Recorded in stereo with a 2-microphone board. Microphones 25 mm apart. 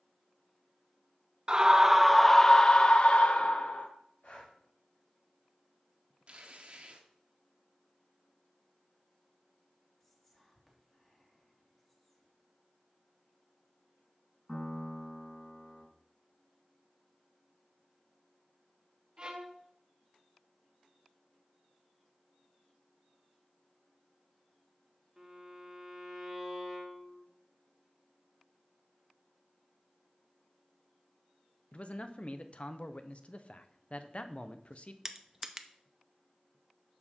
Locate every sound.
1.5 s a scream: 30° right (ahead or behind), 0.7 m; by 3.9 s 60° left (ahead or behind), 1.3 m
4.2 s breathing: 70° left (ahead or behind), 7 m
6.3 s tearing paper: 45° right (ahead or behind), 1.4 m
10.0 s whispering: 10° left (ahead or behind), 3 m
14.5 s a piano: 15° left (ahead or behind), 5.5 m
19.2 s a violin: 35° right (ahead or behind), 1.1 m
25.2 s a violin: 20° right (ahead or behind), 2 m
31.7 s a man speaking: 50° left (ahead or behind), 0.9 m
35.0 s crushing: 15° right (ahead or behind), 0.8 m